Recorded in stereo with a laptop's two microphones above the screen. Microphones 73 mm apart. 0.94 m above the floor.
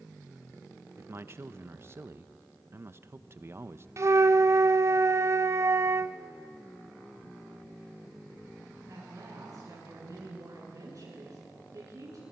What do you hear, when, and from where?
1.0 s a man speaking: 35° right (ahead or behind), 0.8 m
4.0 s a flute: 45° right (ahead or behind), 0.6 m
8.9 s a woman speaking: 50° right (ahead or behind), 9 m